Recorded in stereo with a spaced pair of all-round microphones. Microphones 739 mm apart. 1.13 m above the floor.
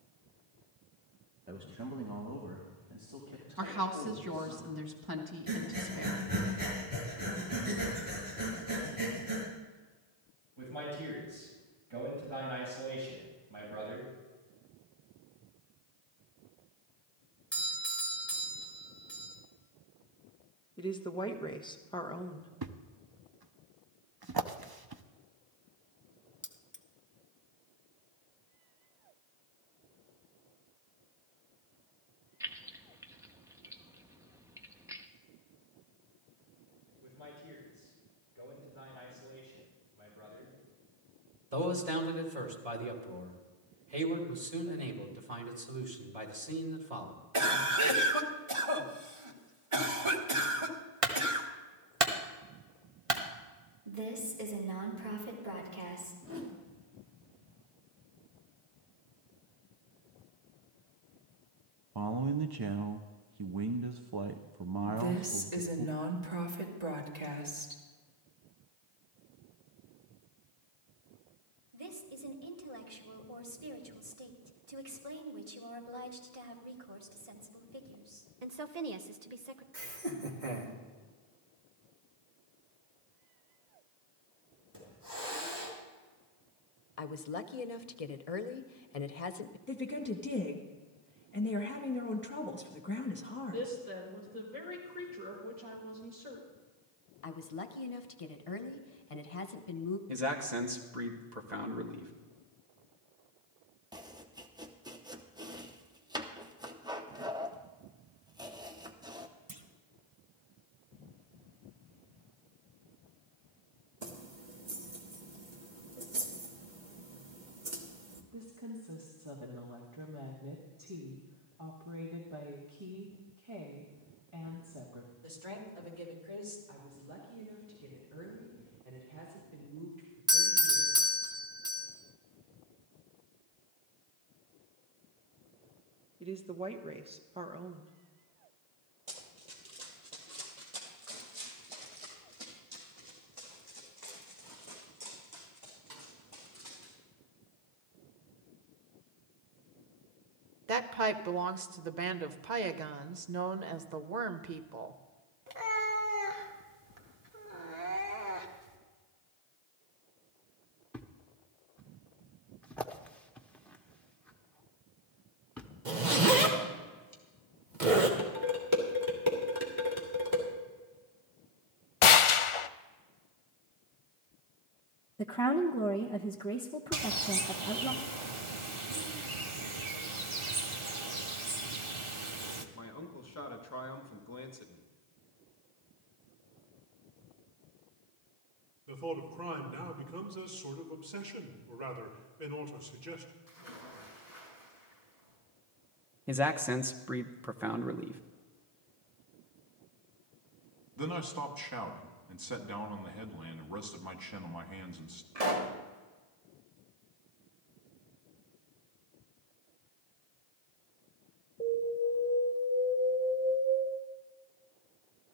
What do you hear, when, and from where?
1.5 s a man speaking: 10° right (ahead or behind), 1.2 m; by 4.6 s 45° right (ahead or behind), 3.5 m
3.6 s a woman speaking: 30° right (ahead or behind), 1.8 m
5.5 s breathing: 25° right (ahead or behind), 5.5 m
10.6 s a man speaking: 35° right (ahead or behind), 7 m
17.5 s a doorbell: centre (ahead or behind), 3.5 m
20.8 s a woman speaking: 5° left (ahead or behind), 1.0 m
22.6 s a thud: 35° right (ahead or behind), 0.6 m
26.4 s keys jangling: 15° left (ahead or behind), 0.6 m
32.4 s keys jangling: 5° right (ahead or behind), 0.7 m
37.0 s a man speaking: 30° right (ahead or behind), 4.5 m
41.5 s a man speaking: 50° right (ahead or behind), 2.5 m
47.3 s a cough: 40° right (ahead or behind), 1.8 m
51.0 s a clunk: 45° right (ahead or behind), 1.5 m
53.9 s a woman speaking: 55° right (ahead or behind), 3.5 m
56.2 s a whoosh: 15° right (ahead or behind), 1.7 m
62.0 s a man speaking: 35° right (ahead or behind), 0.6 m
64.9 s a woman speaking: 65° right (ahead or behind), 2.5 m
71.7 s a woman speaking: 50° right (ahead or behind), 2 m
78.4 s a woman speaking: 60° right (ahead or behind), 1.0 m
79.7 s laughter: 80° right, 2 m
84.7 s a hiss: 25° right (ahead or behind), 5 m
87.0 s a woman speaking: 55° left (ahead or behind), 0.8 m
89.7 s a woman speaking: 15° left (ahead or behind), 1.9 m
93.5 s a woman speaking: 70° right (ahead or behind), 4.5 m
97.2 s a woman speaking: 45° left (ahead or behind), 1.1 m
100.1 s a man speaking: 70° right (ahead or behind), 2.0 m
103.9 s chopping: 5° right (ahead or behind), 0.8 m
109.5 s a clunk: 15° right (ahead or behind), 1.7 m
114.0 s keys jangling: 85° right, 1.5 m
118.3 s a woman speaking: 40° right (ahead or behind), 1.7 m
125.2 s a woman speaking: 40° right (ahead or behind), 3.5 m
126.7 s a woman speaking: 70° right (ahead or behind), 3.5 m
130.3 s a doorbell: 5° right (ahead or behind), 1.0 m
136.2 s a woman speaking: 10° right (ahead or behind), 1.0 m
139.1 s running footsteps: 65° right (ahead or behind), 2.5 m; by 146.9 s 20° right (ahead or behind), 6 m
145.9 s a snare drum: 70° right (ahead or behind), 3.5 m
150.7 s a woman speaking: 70° right (ahead or behind), 0.9 m
155.5 s a cat meowing: 70° right (ahead or behind), 1.4 m
160.9 s a thud: centre (ahead or behind), 0.8 m
165.8 s a zipper: 75° right (ahead or behind), 1.9 m
168.2 s dishes clattering: 30° right (ahead or behind), 2.5 m
172.0 s a gunshot: 50° left (ahead or behind), 0.5 m
175.2 s a woman speaking: 5° left (ahead or behind), 0.8 m
176.9 s a bird: 40° right (ahead or behind), 1.0 m
182.8 s a man speaking: 20° left (ahead or behind), 1.0 m
188.9 s a man speaking: 70° right (ahead or behind), 1.9 m
193.5 s a splash: 70° right (ahead or behind), 6 m
196.3 s a man speaking: 5° right (ahead or behind), 0.7 m
201.0 s a man speaking: 30° right (ahead or behind), 1.5 m
205.3 s a pop: 55° right (ahead or behind), 1.5 m
211.6 s an alarm: 70° right (ahead or behind), 4.5 m